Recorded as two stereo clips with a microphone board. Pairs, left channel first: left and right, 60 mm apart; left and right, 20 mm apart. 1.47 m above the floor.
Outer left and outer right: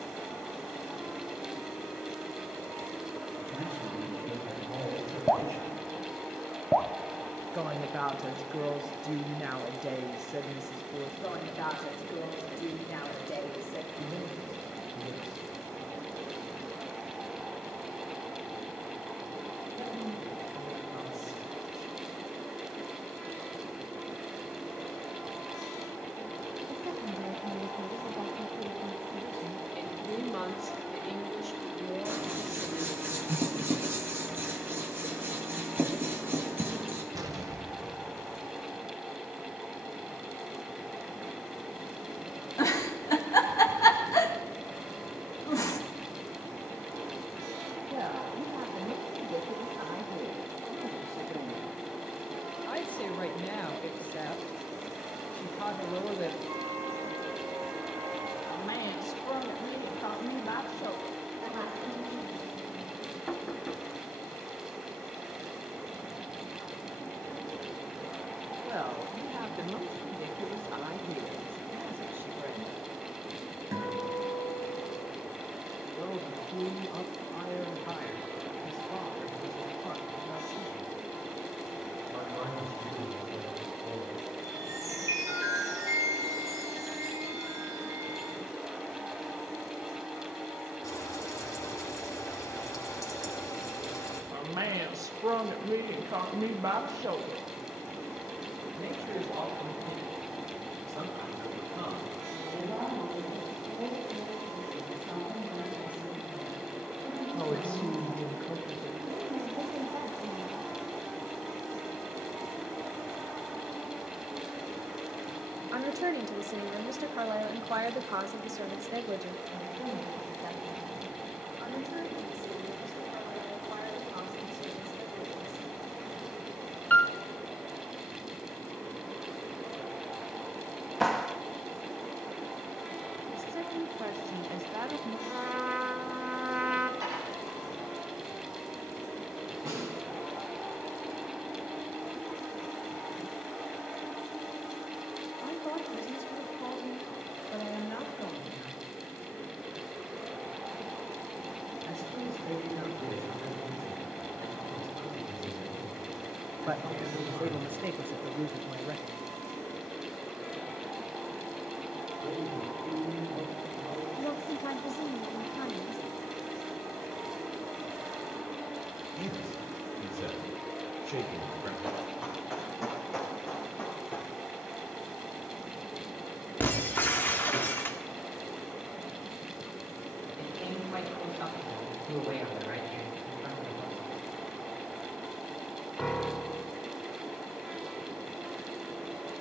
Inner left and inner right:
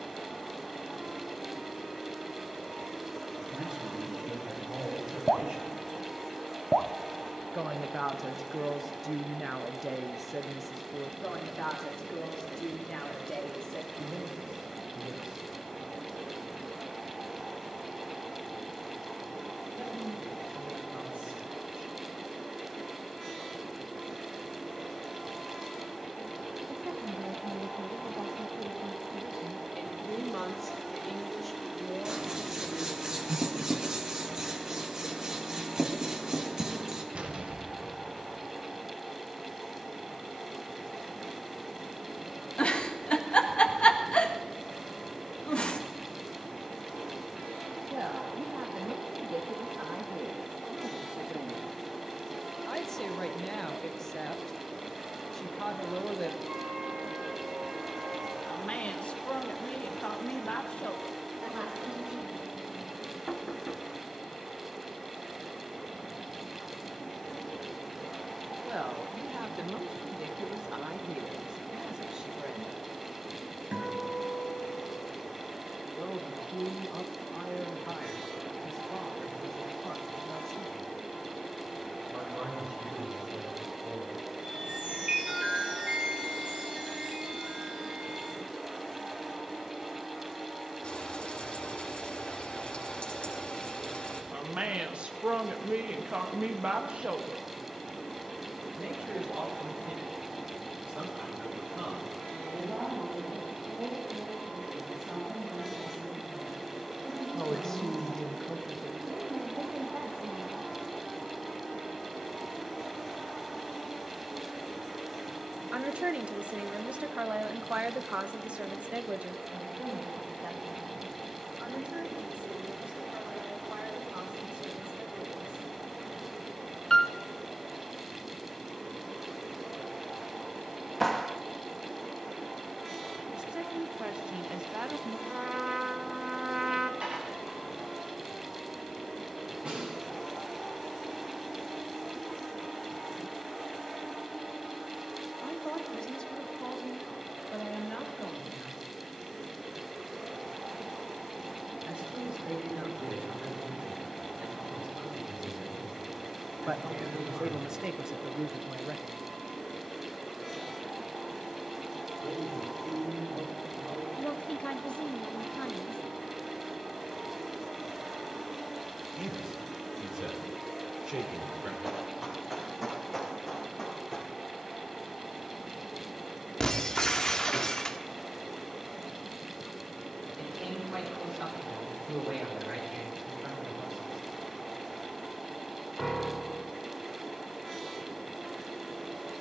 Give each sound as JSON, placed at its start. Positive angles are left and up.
{"t": 3.5, "sound": "a man speaking", "side_deg": -35, "distance_m": 6.0}
{"t": 5.3, "sound": "dripping", "side_deg": 5, "distance_m": 0.9}
{"t": 7.5, "sound": "a woman speaking", "side_deg": -10, "distance_m": 0.8}
{"t": 11.2, "sound": "a woman speaking", "side_deg": 45, "distance_m": 3.0}
{"t": 13.9, "sound": "a man speaking", "side_deg": -85, "distance_m": 2.5}
{"t": 19.8, "sound": "a man speaking", "side_deg": -90, "distance_m": 9.5}
{"t": 26.7, "sound": "a woman speaking", "side_deg": -50, "distance_m": 1.4}
{"t": 29.8, "sound": "a woman speaking", "side_deg": 0, "distance_m": 2.0}
{"t": 32.0, "sound": "scissors", "side_deg": -40, "distance_m": 2.0}
{"t": 37.1, "sound": "an explosion", "side_deg": -75, "distance_m": 1.2}
{"t": 42.6, "sound": "a giggle", "side_deg": 70, "distance_m": 1.7}
{"t": 47.9, "sound": "a woman speaking", "side_deg": -75, "distance_m": 1.7}
{"t": 52.6, "sound": "a woman speaking", "side_deg": 25, "distance_m": 1.1}
{"t": 56.5, "sound": "a flute", "side_deg": -55, "distance_m": 3.0}
{"t": 58.5, "sound": "a woman speaking", "side_deg": 80, "distance_m": 1.6}
{"t": 61.4, "sound": "a woman speaking", "side_deg": -60, "distance_m": 4.0}
{"t": 63.3, "sound": "knocking", "side_deg": 0, "distance_m": 1.5}
{"t": 68.6, "sound": "a woman speaking", "side_deg": -40, "distance_m": 1.6}
{"t": 73.7, "sound": "a guitar", "side_deg": -80, "distance_m": 4.5}
{"t": 76.0, "sound": "a man speaking", "side_deg": 10, "distance_m": 1.6}
{"t": 82.1, "sound": "a man speaking", "side_deg": -55, "distance_m": 9.0}
{"t": 84.4, "sound": "a chime", "side_deg": -70, "distance_m": 7.5}
{"t": 90.8, "sound": "frying", "side_deg": 70, "distance_m": 3.0}
{"t": 94.3, "sound": "a woman speaking", "side_deg": -75, "distance_m": 1.6}
{"t": 98.8, "sound": "a man speaking", "side_deg": -70, "distance_m": 6.0}
{"t": 102.3, "sound": "a woman speaking", "side_deg": -25, "distance_m": 8.0}
{"t": 107.3, "sound": "a woman speaking", "side_deg": 20, "distance_m": 2.0}
{"t": 109.0, "sound": "a woman speaking", "side_deg": -90, "distance_m": 1.8}
{"t": 115.7, "sound": "a woman speaking", "side_deg": -75, "distance_m": 1.0}
{"t": 119.5, "sound": "a woman speaking", "side_deg": -65, "distance_m": 5.0}
{"t": 121.6, "sound": "a woman speaking", "side_deg": -85, "distance_m": 4.0}
{"t": 126.9, "sound": "a piano", "side_deg": 25, "distance_m": 0.7}
{"t": 131.0, "sound": "a clap", "side_deg": 0, "distance_m": 1.3}
{"t": 133.3, "sound": "a woman speaking", "side_deg": -50, "distance_m": 0.8}
{"t": 135.3, "sound": "a trumpet", "side_deg": -20, "distance_m": 1.1}
{"t": 137.0, "sound": "dishes clattering", "side_deg": -75, "distance_m": 9.0}
{"t": 139.7, "sound": "a snare drum", "side_deg": -70, "distance_m": 9.5}
{"t": 145.4, "sound": "a woman speaking", "side_deg": 45, "distance_m": 2.5}
{"t": 151.9, "sound": "a man speaking", "side_deg": -70, "distance_m": 6.0}
{"t": 156.7, "sound": "a man speaking", "side_deg": -35, "distance_m": 0.8}
{"t": 162.2, "sound": "a man speaking", "side_deg": -40, "distance_m": 5.0}
{"t": 164.2, "sound": "a woman speaking", "side_deg": 65, "distance_m": 0.8}
{"t": 169.2, "sound": "a man speaking", "side_deg": -55, "distance_m": 4.0}
{"t": 171.8, "sound": "running footsteps", "side_deg": -20, "distance_m": 5.0}
{"t": 176.6, "sound": "breaking glass", "side_deg": 35, "distance_m": 1.3}
{"t": 180.4, "sound": "a man speaking", "side_deg": -30, "distance_m": 7.0}
{"t": 186.0, "sound": "a piano", "side_deg": 15, "distance_m": 1.0}